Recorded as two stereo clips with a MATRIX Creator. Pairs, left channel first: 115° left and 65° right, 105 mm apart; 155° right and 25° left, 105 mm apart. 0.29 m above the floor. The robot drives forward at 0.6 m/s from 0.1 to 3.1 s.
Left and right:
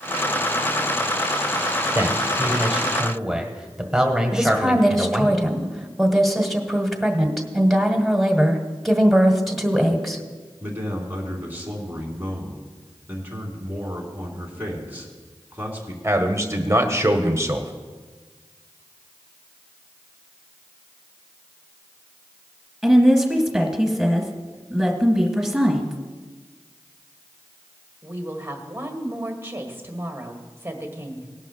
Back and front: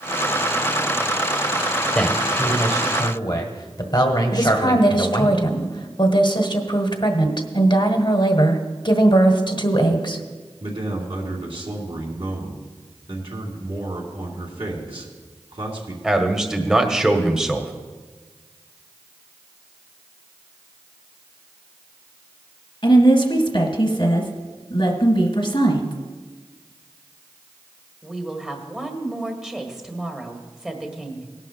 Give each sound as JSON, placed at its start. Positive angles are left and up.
{"t": 1.9, "sound": "a man speaking", "azimuth_deg": -85, "distance_m": 1.0}
{"t": 4.3, "sound": "a woman speaking", "azimuth_deg": -155, "distance_m": 1.3}
{"t": 10.6, "sound": "a man speaking", "azimuth_deg": 5, "distance_m": 2.5}
{"t": 16.0, "sound": "a man speaking", "azimuth_deg": -55, "distance_m": 1.1}
{"t": 22.8, "sound": "a woman speaking", "azimuth_deg": -155, "distance_m": 1.8}
{"t": 28.0, "sound": "a woman speaking", "azimuth_deg": -55, "distance_m": 1.4}